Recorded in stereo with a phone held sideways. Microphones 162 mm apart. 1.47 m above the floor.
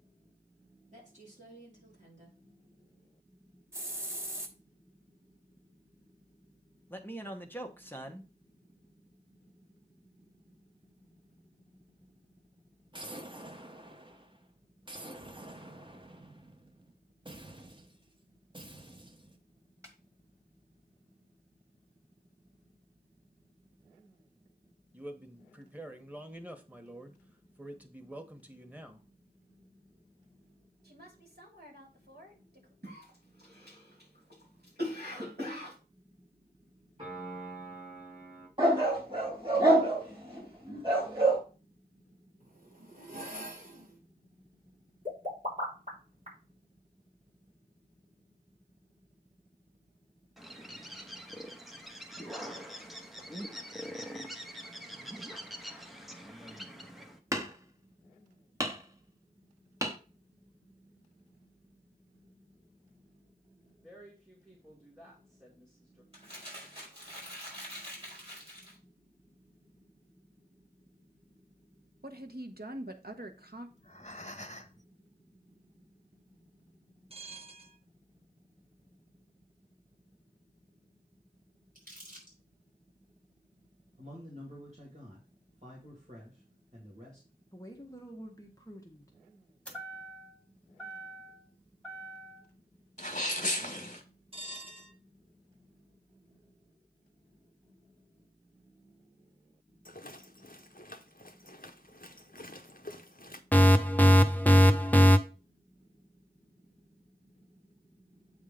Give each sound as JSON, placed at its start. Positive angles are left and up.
{"t": 0.9, "sound": "a woman speaking", "side_deg": -45, "distance_m": 4.5}
{"t": 3.7, "sound": "a hiss", "side_deg": -15, "distance_m": 1.0}
{"t": 6.9, "sound": "a man speaking", "side_deg": 15, "distance_m": 1.1}
{"t": 12.9, "sound": "an explosion", "side_deg": -30, "distance_m": 0.8}
{"t": 19.8, "sound": "a snare drum", "side_deg": -20, "distance_m": 1.4}
{"t": 24.9, "sound": "a man speaking", "side_deg": -10, "distance_m": 1.0}
{"t": 30.8, "sound": "a woman speaking", "side_deg": -75, "distance_m": 3.0}
{"t": 32.8, "sound": "a cough", "side_deg": -80, "distance_m": 2.5}
{"t": 37.0, "sound": "a piano", "side_deg": -35, "distance_m": 5.0}
{"t": 38.6, "sound": "a dog barking", "side_deg": -30, "distance_m": 4.0}
{"t": 42.4, "sound": "a zipper", "side_deg": -60, "distance_m": 2.0}
{"t": 45.0, "sound": "a pop", "side_deg": -50, "distance_m": 3.0}
{"t": 50.4, "sound": "a bird", "side_deg": 0, "distance_m": 0.9}
{"t": 57.3, "sound": "hammering", "side_deg": -20, "distance_m": 0.9}
{"t": 63.8, "sound": "a woman speaking", "side_deg": -15, "distance_m": 2.0}
{"t": 66.1, "sound": "crumpling", "side_deg": -35, "distance_m": 4.5}
{"t": 72.0, "sound": "a woman speaking", "side_deg": -70, "distance_m": 1.0}
{"t": 73.8, "sound": "breathing", "side_deg": 45, "distance_m": 0.8}
{"t": 77.1, "sound": "a bell", "side_deg": -35, "distance_m": 0.8}
{"t": 81.8, "sound": "crumpling", "side_deg": -60, "distance_m": 4.0}
{"t": 84.0, "sound": "a man speaking", "side_deg": -45, "distance_m": 2.5}
{"t": 87.5, "sound": "a woman speaking", "side_deg": 20, "distance_m": 1.1}
{"t": 89.7, "sound": "a chime", "side_deg": 5, "distance_m": 2.0}
{"t": 93.0, "sound": "a sneeze", "side_deg": 50, "distance_m": 1.7}
{"t": 94.3, "sound": "a bell", "side_deg": -35, "distance_m": 1.1}
{"t": 99.8, "sound": "a rattle", "side_deg": 60, "distance_m": 0.7}
{"t": 103.5, "sound": "an alarm", "side_deg": 10, "distance_m": 0.5}